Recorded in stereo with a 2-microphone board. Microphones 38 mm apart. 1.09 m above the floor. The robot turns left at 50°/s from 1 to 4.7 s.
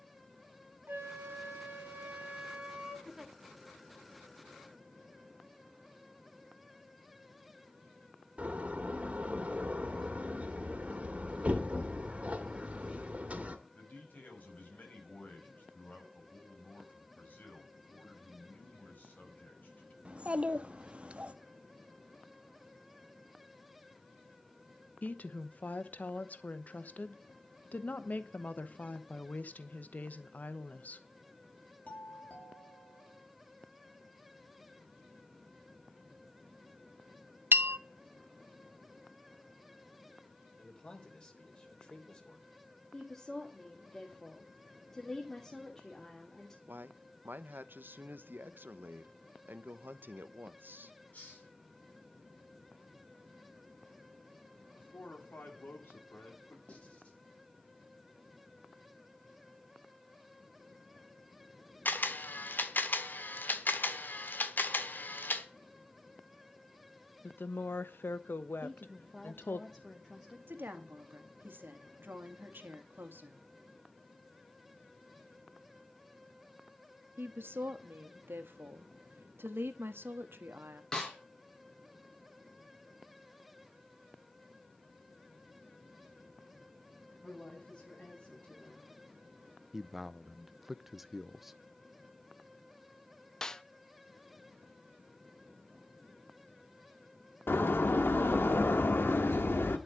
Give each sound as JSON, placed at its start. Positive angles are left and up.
{"t": 0.9, "sound": "a flute", "azimuth_deg": -75, "distance_m": 3.0}
{"t": 3.0, "sound": "a giggle", "side_deg": 0, "distance_m": 1.2}
{"t": 8.4, "sound": "a door slam", "side_deg": -40, "distance_m": 2.0}
{"t": 13.7, "sound": "a man speaking", "side_deg": 50, "distance_m": 5.5}
{"t": 20.1, "sound": "a child speaking", "side_deg": -35, "distance_m": 1.0}
{"t": 25.0, "sound": "a woman speaking", "side_deg": 45, "distance_m": 1.0}
{"t": 31.9, "sound": "a doorbell", "side_deg": 40, "distance_m": 4.0}
{"t": 37.5, "sound": "a bell", "side_deg": -85, "distance_m": 0.6}
{"t": 40.6, "sound": "a man speaking", "side_deg": 25, "distance_m": 3.5}
{"t": 42.9, "sound": "a woman speaking", "side_deg": 10, "distance_m": 3.0}
{"t": 46.7, "sound": "a man speaking", "side_deg": -65, "distance_m": 0.9}
{"t": 51.1, "sound": "a hiss", "side_deg": 45, "distance_m": 7.0}
{"t": 54.7, "sound": "a man speaking", "side_deg": 80, "distance_m": 3.0}
{"t": 56.7, "sound": "writing", "side_deg": 35, "distance_m": 4.0}
{"t": 61.9, "sound": "a camera shutter", "side_deg": 60, "distance_m": 1.4}
{"t": 67.2, "sound": "a woman speaking", "side_deg": 70, "distance_m": 1.0}
{"t": 68.6, "sound": "a woman speaking", "side_deg": 15, "distance_m": 1.7}
{"t": 70.5, "sound": "a woman speaking", "side_deg": -70, "distance_m": 2.0}
{"t": 77.2, "sound": "a woman speaking", "side_deg": -85, "distance_m": 1.3}
{"t": 80.9, "sound": "a snare drum", "side_deg": 20, "distance_m": 4.0}
{"t": 87.2, "sound": "a woman speaking", "side_deg": 35, "distance_m": 7.5}
{"t": 89.7, "sound": "a man speaking", "side_deg": -5, "distance_m": 0.5}
{"t": 93.4, "sound": "a snare drum", "side_deg": 15, "distance_m": 0.5}
{"t": 97.5, "sound": "a door slam", "side_deg": 80, "distance_m": 1.4}